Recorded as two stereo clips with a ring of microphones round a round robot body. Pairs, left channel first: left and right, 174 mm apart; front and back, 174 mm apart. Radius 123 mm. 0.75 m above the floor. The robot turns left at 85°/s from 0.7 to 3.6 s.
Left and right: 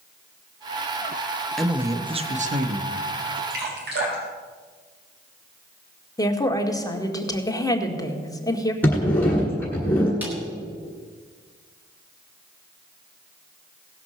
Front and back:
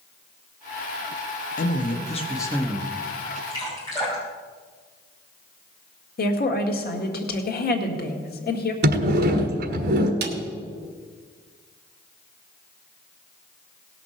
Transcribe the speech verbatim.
Emily is reciting. Therefore, I decided to take a hand in things, and here...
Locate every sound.
1.6 s a man speaking: 5° left, 1.0 m; by 3.4 s 150° right, 1.0 m
3.5 s dripping: 65° right, 5 m; by 5.5 s 75° right, 5 m
6.2 s a woman speaking: 20° left, 1.8 m
8.8 s a sliding door: 170° left, 1.4 m
10.2 s a snare drum: 170° right, 1.3 m